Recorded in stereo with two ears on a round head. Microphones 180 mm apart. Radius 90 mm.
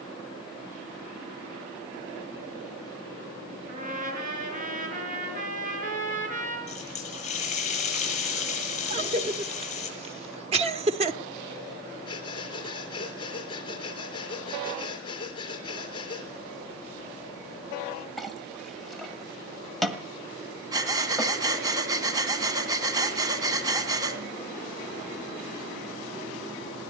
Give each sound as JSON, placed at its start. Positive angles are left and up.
{"t": 3.7, "sound": "a trumpet", "side_deg": -40, "distance_m": 5.5}
{"t": 6.7, "sound": "a running tap", "side_deg": 35, "distance_m": 8.0}
{"t": 8.9, "sound": "a cough", "side_deg": -30, "distance_m": 1.1}
{"t": 12.1, "sound": "breathing", "side_deg": 25, "distance_m": 3.0}
{"t": 18.2, "sound": "a clink", "side_deg": 0, "distance_m": 1.6}
{"t": 20.7, "sound": "breathing", "side_deg": -20, "distance_m": 2.5}